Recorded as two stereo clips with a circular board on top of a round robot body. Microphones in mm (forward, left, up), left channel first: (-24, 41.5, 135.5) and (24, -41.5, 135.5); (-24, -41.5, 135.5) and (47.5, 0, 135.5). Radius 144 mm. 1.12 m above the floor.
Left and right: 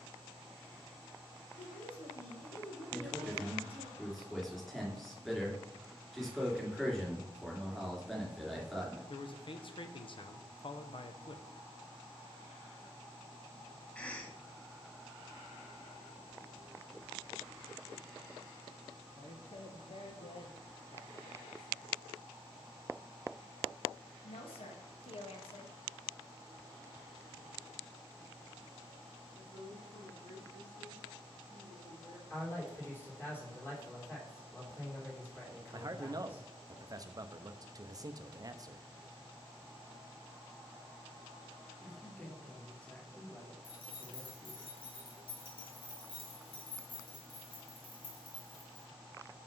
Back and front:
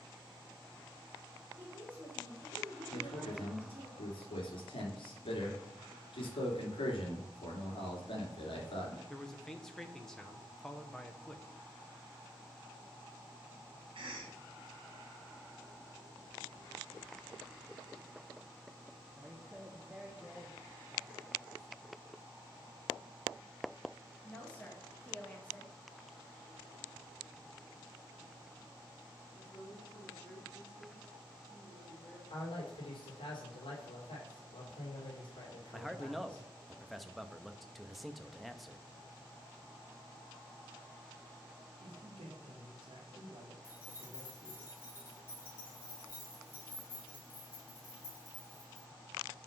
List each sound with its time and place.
1.6 s a woman speaking: 95° left, 3.5 m
2.9 s a man speaking: 155° right, 3 m
9.1 s a man speaking: 125° left, 1.0 m
13.9 s a cough: 40° left, 1.5 m
19.2 s a woman speaking: 110° left, 1.1 m
24.2 s a woman speaking: 135° left, 1.6 m
29.3 s a woman speaking: 140° left, 1.8 m
32.3 s a man speaking: 170° right, 3 m
35.7 s a man speaking: 60° right, 0.7 m
41.8 s a man speaking: 45° left, 2 m
43.6 s keys jangling: 145° left, 2.5 m